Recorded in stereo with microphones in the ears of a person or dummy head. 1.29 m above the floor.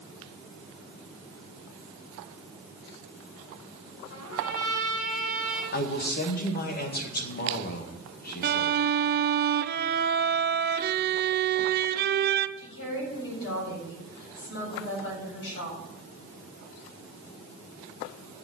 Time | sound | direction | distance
4.1 | a trumpet | 65° left (ahead or behind) | 6 m
5.7 | a man speaking | 50° left (ahead or behind) | 1.8 m
8.4 | a violin | 45° right (ahead or behind) | 0.6 m
12.6 | a woman speaking | 65° left (ahead or behind) | 8 m